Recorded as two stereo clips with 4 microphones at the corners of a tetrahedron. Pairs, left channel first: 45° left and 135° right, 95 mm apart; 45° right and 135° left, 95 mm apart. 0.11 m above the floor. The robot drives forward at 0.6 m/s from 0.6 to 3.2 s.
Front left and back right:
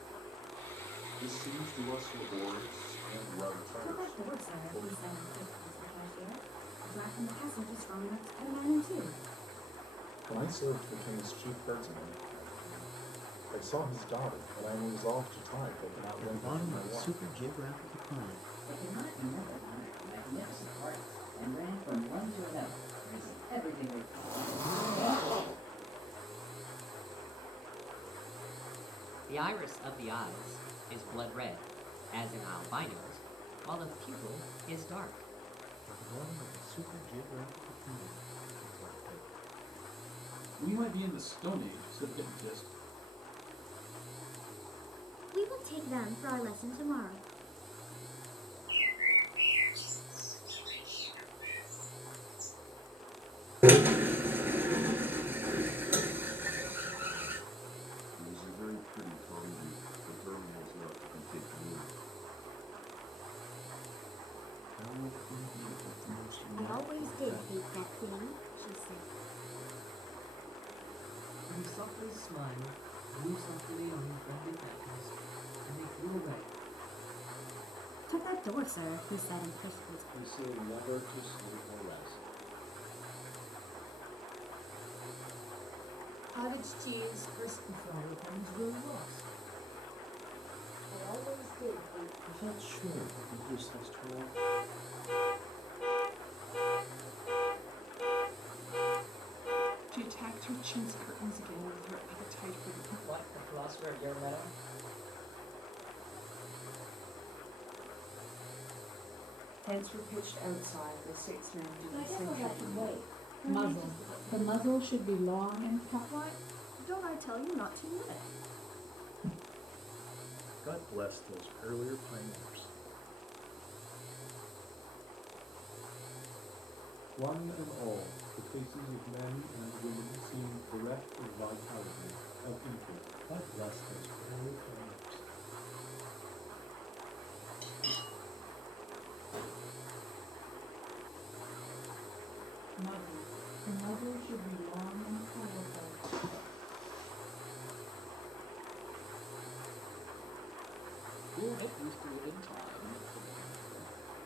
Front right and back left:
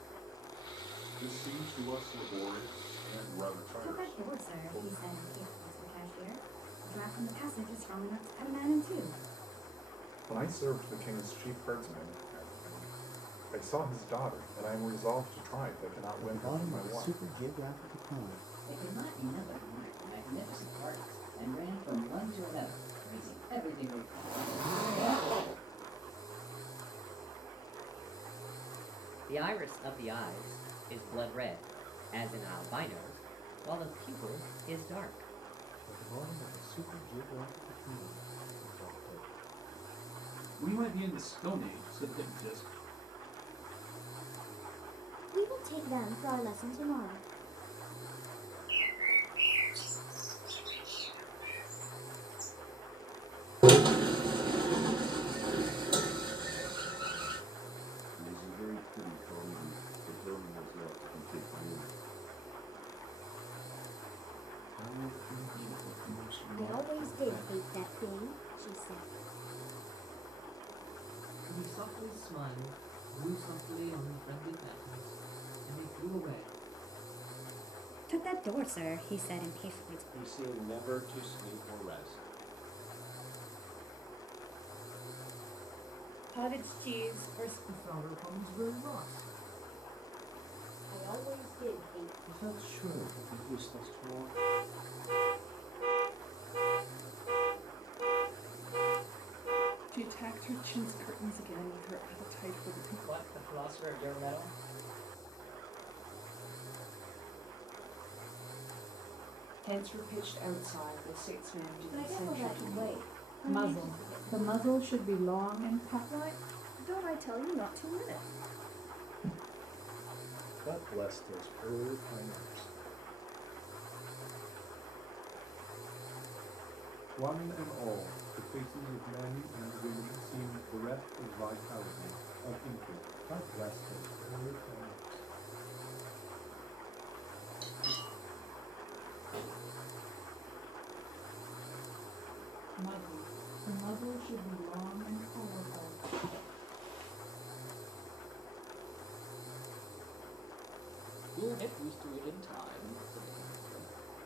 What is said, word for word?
This seems to us laborious and rather tiresome. What about board, sir? He said, just past the cashier. A draft from the passenger strong enough to cut a man in two. When I served the king's chief herdsman, I saw his daughter, and I am resolved to try if I cannot win her for my wife. Super geographical plan. It was not another magnificent artist, and ran from one to another, raising everything we call. The iris of the eyes is blood red, as in albinos, while the pupil is dark. At the bottom of the super geographical plan. We might be in the Stone Age, said the hypnotist. We will take them for our lesson tomorrow. I always did hate that thing, she said. He softly smiled, blew softly on the friendly feathers, and he flew away. Shut that door, sir, he said impatiently. We seem never to sleep or rest. Cottage cheese, first and flower comes really lost. I always did hate. I felt sure of the useless tour. She attacked her chintz curtains again with her appetite for the... What? The philosopher of your metal? Tents were pitched outside with six men to the center. I guess I'll wait. Muzzle. The muzzle should be long and cut-like. Don't I tell you not to use it? God bless those earlier pioneers. One and all, the faces of men and women seemed bereft of vitality, of interest. God bless those earlier pioneers. Muzzle. The muzzle should be long and colorful. We'll get used to it in time.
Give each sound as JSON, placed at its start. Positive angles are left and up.
{"t": 1.2, "sound": "a man speaking", "azimuth_deg": 140, "distance_m": 8.0}
{"t": 3.8, "sound": "a woman speaking", "azimuth_deg": 130, "distance_m": 6.5}
{"t": 10.3, "sound": "a man speaking", "azimuth_deg": 45, "distance_m": 3.5}
{"t": 16.2, "sound": "a man speaking", "azimuth_deg": 130, "distance_m": 1.4}
{"t": 18.7, "sound": "a man speaking", "azimuth_deg": 165, "distance_m": 6.0}
{"t": 24.1, "sound": "a zipper", "azimuth_deg": 110, "distance_m": 4.0}
{"t": 29.3, "sound": "a man speaking", "azimuth_deg": 145, "distance_m": 1.7}
{"t": 35.9, "sound": "a man speaking", "azimuth_deg": -45, "distance_m": 1.9}
{"t": 40.6, "sound": "a man speaking", "azimuth_deg": 175, "distance_m": 5.0}
{"t": 45.3, "sound": "a woman speaking", "azimuth_deg": 150, "distance_m": 1.9}
{"t": 48.7, "sound": "a bird", "azimuth_deg": 175, "distance_m": 5.5}
{"t": 53.6, "sound": "a drill", "azimuth_deg": 160, "distance_m": 1.2}
{"t": 58.2, "sound": "a man speaking", "azimuth_deg": 160, "distance_m": 1.4}
{"t": 64.8, "sound": "a man speaking", "azimuth_deg": 170, "distance_m": 6.5}
{"t": 66.6, "sound": "a woman speaking", "azimuth_deg": -5, "distance_m": 1.4}
{"t": 71.5, "sound": "a man speaking", "azimuth_deg": 170, "distance_m": 7.0}
{"t": 78.1, "sound": "a woman speaking", "azimuth_deg": 40, "distance_m": 1.4}
{"t": 80.1, "sound": "a man speaking", "azimuth_deg": 55, "distance_m": 3.0}
{"t": 86.3, "sound": "a woman speaking", "azimuth_deg": -105, "distance_m": 1.5}
{"t": 87.7, "sound": "a man speaking", "azimuth_deg": -175, "distance_m": 3.5}
{"t": 90.9, "sound": "a woman speaking", "azimuth_deg": 130, "distance_m": 6.5}
{"t": 92.3, "sound": "a woman speaking", "azimuth_deg": 135, "distance_m": 4.0}
{"t": 94.3, "sound": "an alarm", "azimuth_deg": 130, "distance_m": 4.5}
{"t": 99.9, "sound": "a woman speaking", "azimuth_deg": -75, "distance_m": 1.6}
{"t": 103.1, "sound": "a man speaking", "azimuth_deg": 165, "distance_m": 5.0}
{"t": 109.6, "sound": "a woman speaking", "azimuth_deg": 155, "distance_m": 6.0}
{"t": 111.9, "sound": "a woman speaking", "azimuth_deg": 140, "distance_m": 5.0}
{"t": 113.5, "sound": "a woman speaking", "azimuth_deg": 70, "distance_m": 3.5}
{"t": 116.1, "sound": "a woman speaking", "azimuth_deg": 90, "distance_m": 1.5}
{"t": 119.2, "sound": "a whoosh", "azimuth_deg": -115, "distance_m": 1.0}
{"t": 120.6, "sound": "a man speaking", "azimuth_deg": 165, "distance_m": 1.5}
{"t": 127.2, "sound": "a man speaking", "azimuth_deg": 40, "distance_m": 3.0}
{"t": 133.3, "sound": "a man speaking", "azimuth_deg": 35, "distance_m": 3.5}
{"t": 137.6, "sound": "cutlery clinking", "azimuth_deg": 120, "distance_m": 2.0}
{"t": 139.3, "sound": "a gunshot", "azimuth_deg": 140, "distance_m": 5.0}
{"t": 142.8, "sound": "a woman speaking", "azimuth_deg": 175, "distance_m": 5.0}
{"t": 146.0, "sound": "a splash", "azimuth_deg": 130, "distance_m": 3.5}
{"t": 151.4, "sound": "a man speaking", "azimuth_deg": 35, "distance_m": 3.0}